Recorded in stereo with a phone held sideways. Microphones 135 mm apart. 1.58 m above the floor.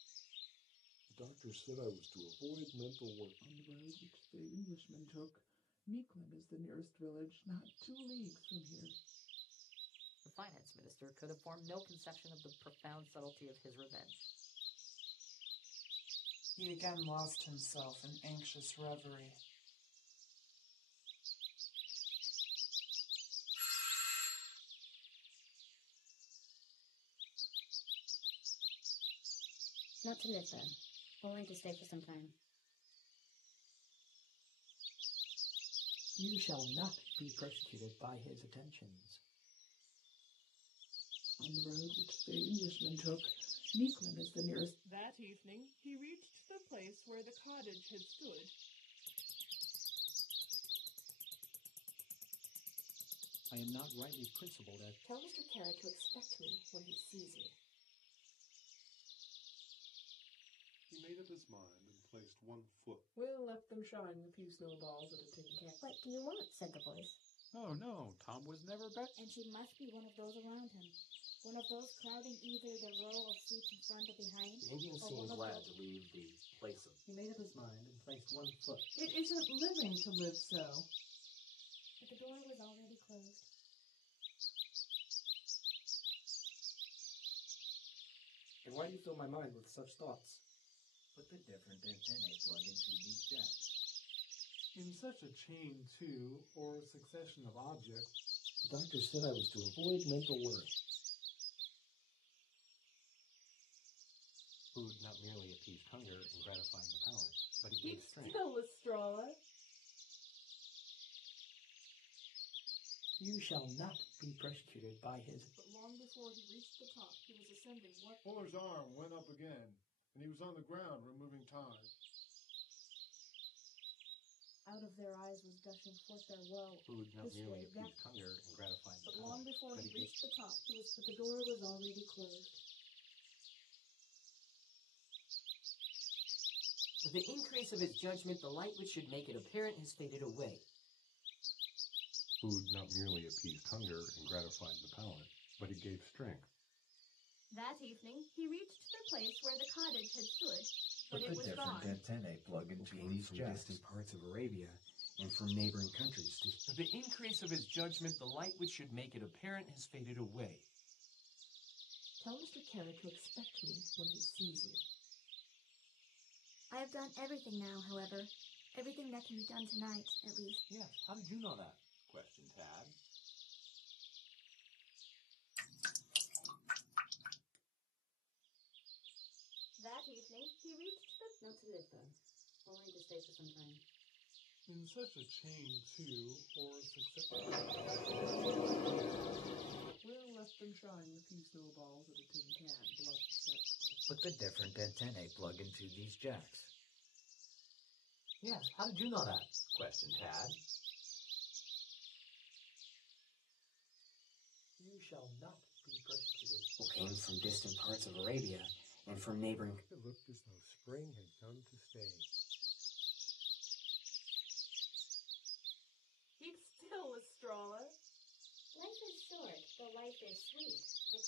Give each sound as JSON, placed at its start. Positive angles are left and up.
{"t": 1.1, "sound": "a man speaking", "side_deg": -50, "distance_m": 0.7}
{"t": 3.4, "sound": "a woman speaking", "side_deg": 25, "distance_m": 1.6}
{"t": 10.2, "sound": "a man speaking", "side_deg": -15, "distance_m": 0.5}
{"t": 16.6, "sound": "a woman speaking", "side_deg": 65, "distance_m": 1.6}
{"t": 23.6, "sound": "a doorbell", "side_deg": -50, "distance_m": 1.6}
{"t": 30.0, "sound": "a woman speaking", "side_deg": 60, "distance_m": 0.6}
{"t": 36.2, "sound": "a man speaking", "side_deg": -40, "distance_m": 1.0}
{"t": 41.4, "sound": "a woman speaking", "side_deg": -10, "distance_m": 1.9}
{"t": 44.9, "sound": "a woman speaking", "side_deg": -75, "distance_m": 0.5}
{"t": 49.1, "sound": "ticking", "side_deg": 25, "distance_m": 0.9}
{"t": 53.5, "sound": "a man speaking", "side_deg": 45, "distance_m": 0.6}
{"t": 55.0, "sound": "a woman speaking", "side_deg": 60, "distance_m": 1.9}
{"t": 60.9, "sound": "a man speaking", "side_deg": -65, "distance_m": 0.9}
{"t": 63.2, "sound": "a woman speaking", "side_deg": 20, "distance_m": 2.5}
{"t": 65.8, "sound": "a woman speaking", "side_deg": 25, "distance_m": 1.0}
{"t": 67.5, "sound": "a man speaking", "side_deg": 0, "distance_m": 0.6}
{"t": 69.2, "sound": "a woman speaking", "side_deg": -60, "distance_m": 0.8}
{"t": 74.6, "sound": "a man speaking", "side_deg": -30, "distance_m": 1.6}
{"t": 77.1, "sound": "a man speaking", "side_deg": 20, "distance_m": 2.0}
{"t": 79.0, "sound": "a woman speaking", "side_deg": 45, "distance_m": 1.2}
{"t": 82.0, "sound": "a woman speaking", "side_deg": 55, "distance_m": 1.2}
{"t": 88.7, "sound": "a man speaking", "side_deg": 50, "distance_m": 1.5}
{"t": 91.2, "sound": "a man speaking", "side_deg": 25, "distance_m": 2.0}
{"t": 94.8, "sound": "a man speaking", "side_deg": 25, "distance_m": 2.0}
{"t": 98.6, "sound": "a man speaking", "side_deg": 45, "distance_m": 0.9}
{"t": 104.8, "sound": "a man speaking", "side_deg": 45, "distance_m": 0.7}
{"t": 107.8, "sound": "a woman speaking", "side_deg": 50, "distance_m": 1.0}
{"t": 113.2, "sound": "a man speaking", "side_deg": 75, "distance_m": 1.3}
{"t": 115.6, "sound": "a woman speaking", "side_deg": -30, "distance_m": 2.5}
{"t": 118.2, "sound": "a man speaking", "side_deg": 75, "distance_m": 1.2}
{"t": 124.7, "sound": "a woman speaking", "side_deg": 25, "distance_m": 1.9}
{"t": 126.9, "sound": "a man speaking", "side_deg": 15, "distance_m": 1.5}
{"t": 129.1, "sound": "a woman speaking", "side_deg": -25, "distance_m": 2.5}
{"t": 131.0, "sound": "a woman speaking", "side_deg": 55, "distance_m": 1.8}
{"t": 137.0, "sound": "a man speaking", "side_deg": 35, "distance_m": 1.3}
{"t": 142.4, "sound": "a man speaking", "side_deg": 15, "distance_m": 0.6}
{"t": 147.5, "sound": "a woman speaking", "side_deg": 10, "distance_m": 1.6}
{"t": 151.1, "sound": "a man speaking", "side_deg": -30, "distance_m": 0.8}
{"t": 152.8, "sound": "a man speaking", "side_deg": -10, "distance_m": 1.2}
{"t": 156.7, "sound": "a man speaking", "side_deg": 0, "distance_m": 0.9}
{"t": 162.2, "sound": "a woman speaking", "side_deg": -25, "distance_m": 1.0}
{"t": 166.7, "sound": "a woman speaking", "side_deg": -20, "distance_m": 0.7}
{"t": 170.7, "sound": "a man speaking", "side_deg": -40, "distance_m": 1.1}
{"t": 175.6, "sound": "dripping", "side_deg": 75, "distance_m": 1.0}
{"t": 179.8, "sound": "a woman speaking", "side_deg": -15, "distance_m": 2.0}
{"t": 181.4, "sound": "a woman speaking", "side_deg": -65, "distance_m": 1.1}
{"t": 184.7, "sound": "a man speaking", "side_deg": -40, "distance_m": 0.9}
{"t": 187.3, "sound": "a sliding door", "side_deg": 55, "distance_m": 2.0}
{"t": 190.0, "sound": "a woman speaking", "side_deg": 25, "distance_m": 1.5}
{"t": 194.1, "sound": "a man speaking", "side_deg": 20, "distance_m": 0.7}
{"t": 198.4, "sound": "a man speaking", "side_deg": 35, "distance_m": 2.5}
{"t": 204.8, "sound": "a man speaking", "side_deg": 30, "distance_m": 2.5}
{"t": 206.8, "sound": "a man speaking", "side_deg": -20, "distance_m": 2.0}
{"t": 209.9, "sound": "a man speaking", "side_deg": 15, "distance_m": 0.7}
{"t": 216.4, "sound": "a woman speaking", "side_deg": -10, "distance_m": 2.5}
{"t": 218.8, "sound": "a woman speaking", "side_deg": 75, "distance_m": 1.7}